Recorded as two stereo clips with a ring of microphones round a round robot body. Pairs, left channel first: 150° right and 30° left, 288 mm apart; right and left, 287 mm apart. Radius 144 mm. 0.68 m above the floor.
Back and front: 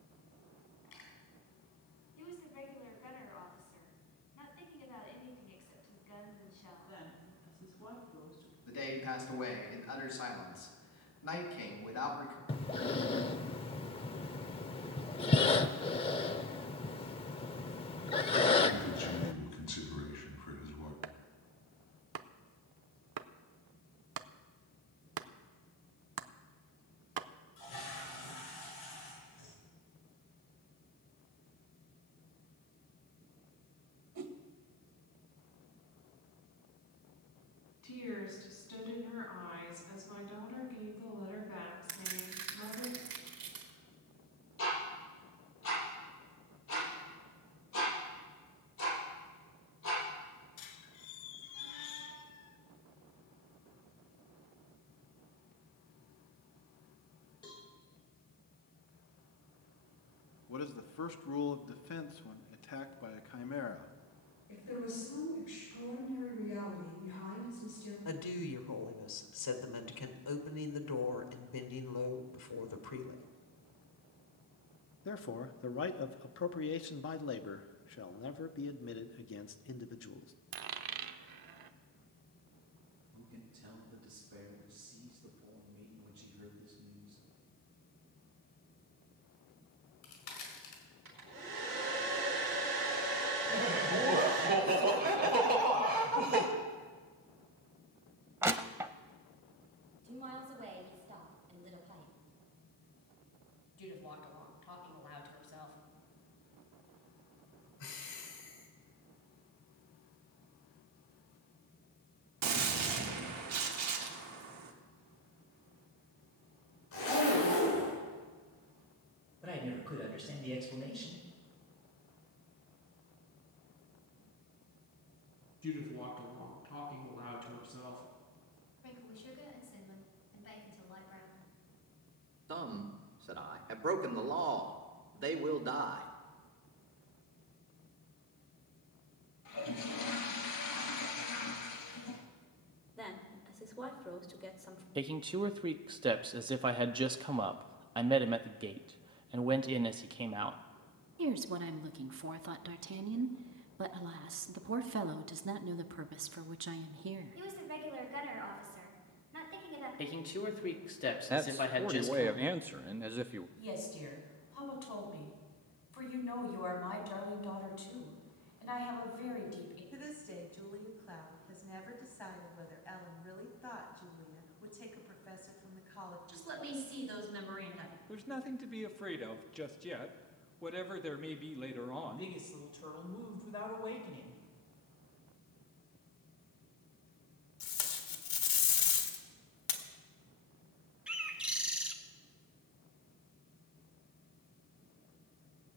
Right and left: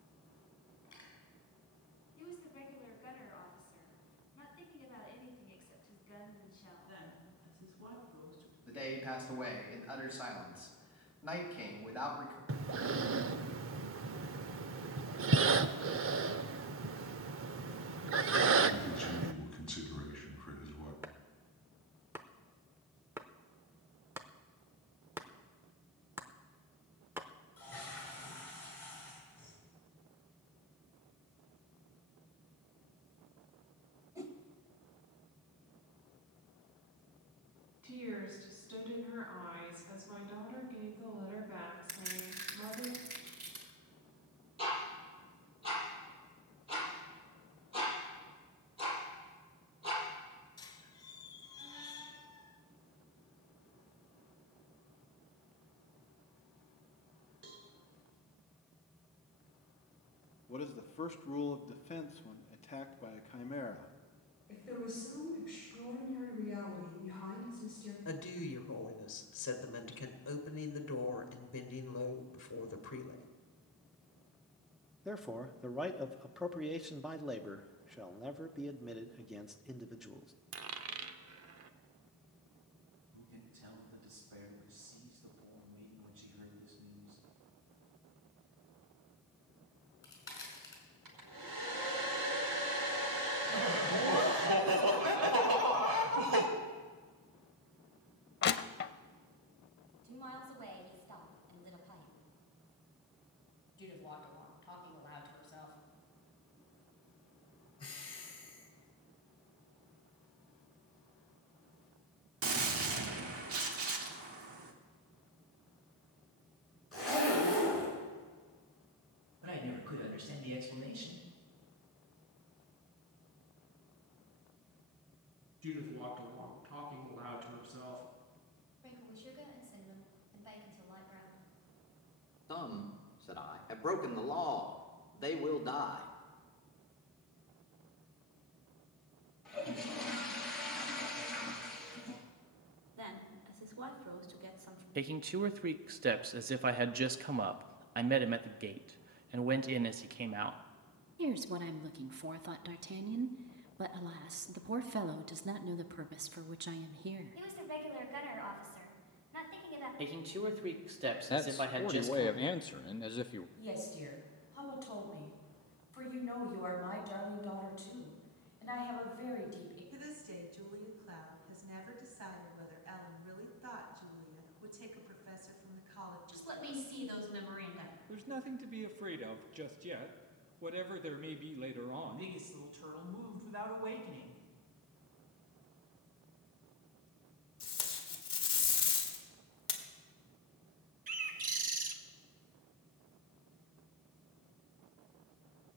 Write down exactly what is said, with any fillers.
He was a regular gunner officer, not thinking about anything except his guns and shells. Then, as his wife rose to... The day passed away in utter silence. Night came without recovery. Consideration for his work. Tears stood in her eyes as my daughter gave the letter back, saying, "Mother, what is the first rule of defense when attacked by a chimera?" If there was some extraordinary reality behind his mysterious... "Adieu, Your Holiness," said the mendicant, opening the door and bending low before the prelate. "Therefore, the right of appropriation by labor shall never be admitted against individuals." Who can tell the despair which seized the poor maiden when she heard this news? Two miles away, they stopped and lit a pipe. Judith walked along, talking aloud to herself. But I never could understand the explanation. Judith walked along, talking aloud to herself. "Sprinkle with sugar and cinnamon, and bake until light brown." "Some," said I, "have broken the law. They will die." Then, as his wife rose to get some... Taking two or three steps as if I had just come up, I met him at the gate, and went in as he came out. "Here's what I'm looking for," thought D'Artagnan. "But alas, the poor fellow does not know the purpose for which I am here." He was a regular gunner officer, not thinking about... Taking two or three steps That's as if I had just... That's a way of answering, as if you... "Yes, dear. Papa told me. For you know you are my darling daughter, too. And I have a very deep... To this day, Julia Cloud has never decided whether Ellen really thought Julia would take a professor from the college. Just let me see those memoranda." "There's nothing to be afraid of just yet. Whatever there may be later on." The biggest little turtle moved without awakening.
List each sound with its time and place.
0.8 s cutlery clinking: 165° right, 5.5 m
2.2 s a woman speaking: 165° right, 5.5 m
6.8 s a woman speaking: 135° left, 6 m
8.7 s a man speaking: 175° left, 3.5 m
12.5 s breathing: 140° left, 0.6 m
18.7 s a man speaking: 175° right, 4 m
21.0 s chopping: 10° left, 0.6 m
27.6 s a toilet flushing: 175° right, 6.5 m
34.1 s a whoosh: 10° left, 1.8 m
37.8 s a woman speaking: 175° left, 6 m
41.9 s a crack: 30° left, 2.5 m
44.6 s ticking: 160° left, 9.5 m
50.6 s a squeak: 165° right, 1.2 m
57.4 s a cowbell: 135° left, 3 m
60.5 s a man speaking: 150° right, 1.0 m
64.5 s a woman speaking: 175° right, 8.5 m
68.0 s a woman speaking: 140° right, 1.7 m
75.0 s a man speaking: straight behind, 1.0 m
80.5 s a dropped coin: 45° left, 0.8 m
83.1 s a man speaking: 85° left, 3.5 m
89.7 s a crack: 170° right, 4.5 m
91.0 s a hair dryer: 75° left, 5.5 m
93.5 s laughter: 90° left, 3 m
98.4 s crushing: 50° right, 0.6 m
100.0 s a woman speaking: 95° left, 4 m
103.8 s a woman speaking: 165° right, 4 m
107.8 s breathing: 160° right, 3 m
112.4 s a gunshot: 55° left, 1.7 m
116.9 s a zipper: straight behind, 9.5 m
119.4 s a man speaking: 120° left, 3.5 m
125.6 s a woman speaking: 135° left, 6.5 m
128.8 s a woman speaking: 170° left, 5 m
132.5 s a man speaking: 15° right, 1.9 m
139.4 s a toilet flushing: straight behind, 2.5 m
143.0 s a woman speaking: 120° left, 2.5 m
144.9 s a man speaking: 85° left, 0.6 m
151.2 s a woman speaking: 50° left, 0.9 m
157.3 s a woman speaking: 80° left, 4 m
160.0 s a man speaking: 155° left, 1.6 m
161.3 s a man speaking: 40° right, 0.5 m
163.6 s a woman speaking: 170° right, 5 m
169.9 s a woman speaking: 125° left, 4 m
176.3 s a woman speaking: 75° left, 5 m
178.1 s a man speaking: 120° left, 1.1 m
182.0 s a woman speaking: 135° left, 3.5 m
187.6 s tape being pulled: 160° right, 1.8 m
191.1 s a bird: 110° left, 1.0 m